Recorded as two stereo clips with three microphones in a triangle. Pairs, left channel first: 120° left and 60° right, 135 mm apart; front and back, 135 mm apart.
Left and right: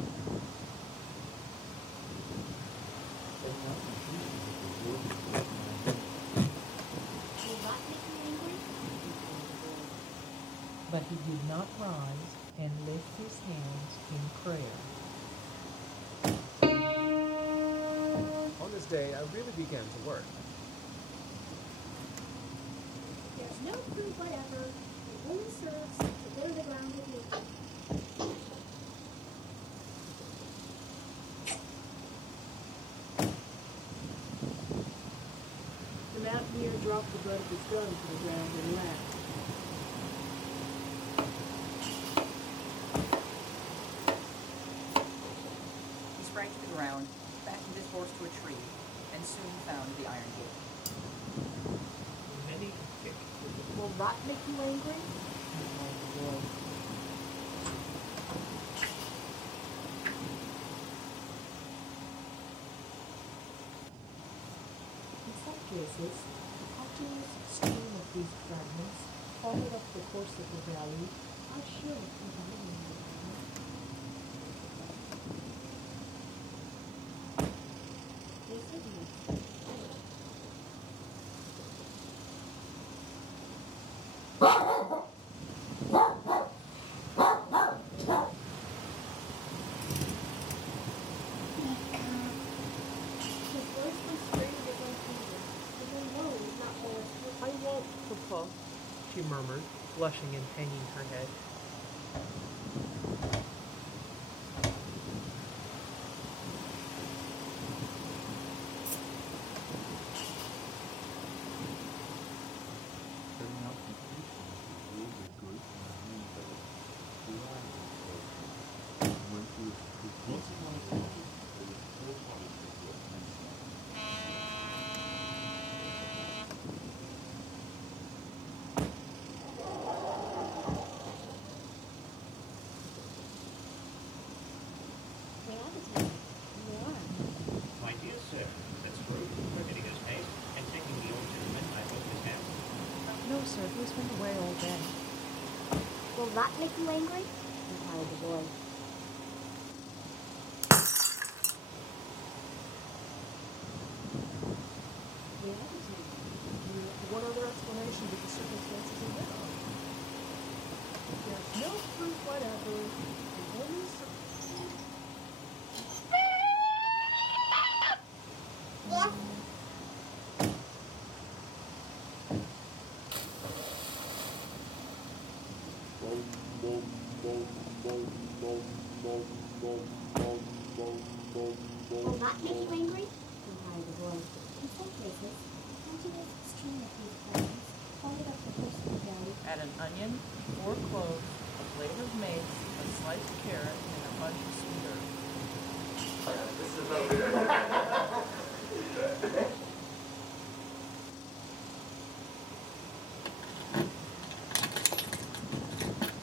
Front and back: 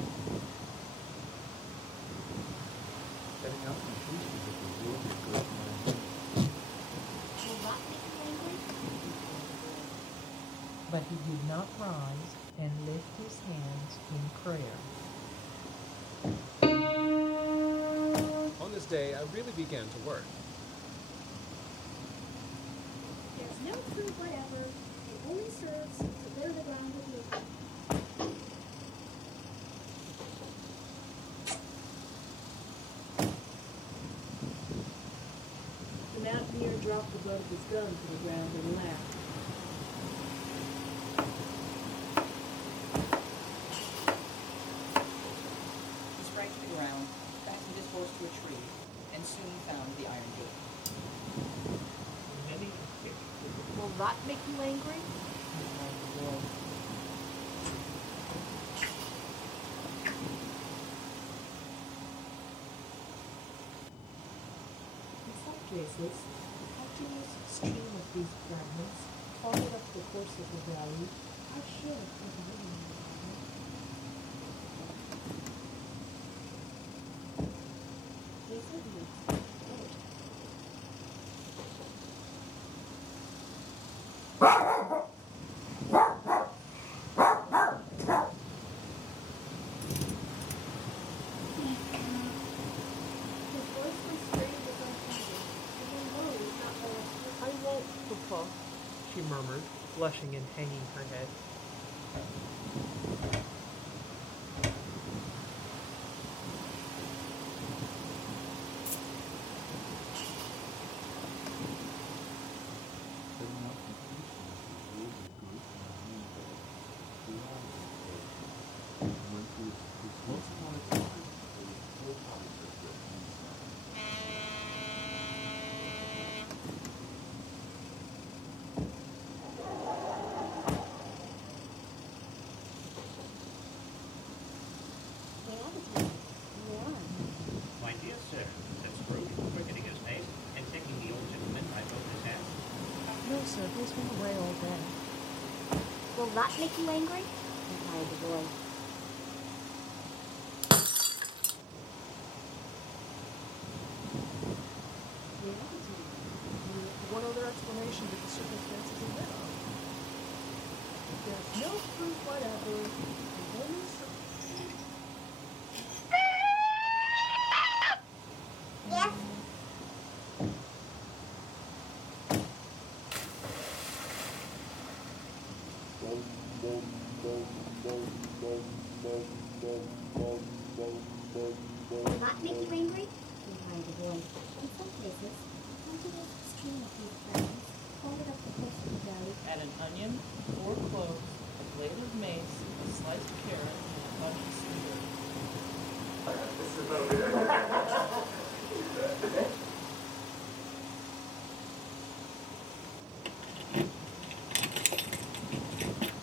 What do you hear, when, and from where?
3.4 s a man speaking: 95° left, 2 m
5.1 s tape being pulled: 170° right, 1.2 m
7.4 s a woman speaking: 35° right, 2.5 m
10.9 s a woman speaking: 40° right, 1.5 m
16.6 s a piano: 30° right, 1.0 m
18.6 s a man speaking: 85° left, 1.3 m
23.4 s a woman speaking: 15° right, 5 m
27.3 s tapping: 70° right, 1.6 m
31.4 s tearing paper: 115° left, 2 m
36.1 s a woman speaking: 10° right, 3.5 m
41.2 s chopping: 105° right, 1.1 m
46.2 s a man speaking: 10° left, 2 m
50.9 s cutlery clinking: 20° left, 2 m
52.3 s a woman speaking: 35° right, 4.5 m
53.8 s a woman speaking: 105° left, 1.4 m
57.4 s a cupboard door: 15° right, 2.5 m
58.8 s a whoosh: 10° right, 2.5 m
65.3 s a woman speaking: 15° right, 3.5 m
71.5 s a woman speaking: 10° right, 4.5 m
78.5 s a woman speaking: 35° right, 4.5 m
84.4 s a dog barking: 75° left, 1.0 m
89.8 s a drill: 40° right, 3 m
91.4 s a child speaking: 40° right, 5.5 m
93.5 s a woman speaking: 20° right, 4 m
97.4 s a woman speaking: 60° left, 0.9 m
102.1 s a cupboard door: straight behind, 2.5 m
108.8 s a dropped coin: 45° right, 5.5 m
113.4 s a man speaking: 165° right, 1.8 m
120.2 s a man speaking: 55° right, 2.5 m
123.9 s a trumpet: 35° right, 3 m
129.3 s laughter: 120° right, 1.5 m
135.5 s a woman speaking: 145° left, 1.3 m
137.8 s a man speaking: 25° right, 6 m
143.2 s a woman speaking: 40° left, 1.0 m
146.2 s a woman speaking: 65° left, 1.0 m
150.6 s breaking glass: 130° right, 0.6 m
155.4 s a woman speaking: 30° right, 5 m
157.0 s a woman speaking: 95° right, 1.1 m
161.2 s a woman speaking: 60° left, 1.3 m
164.2 s dishes clattering: straight behind, 2 m
166.1 s a scream: 90° left, 1.4 m
168.8 s a child speaking: 80° right, 0.5 m
173.1 s a splash: 95° right, 1.3 m
176.0 s singing: 115° right, 1.1 m
182.0 s a woman speaking: 15° right, 4.5 m
184.6 s a woman speaking: 20° right, 6 m
189.4 s a woman speaking: 165° right, 1.9 m
196.3 s laughter: 140° right, 1.0 m
203.2 s keys jangling: straight behind, 1.3 m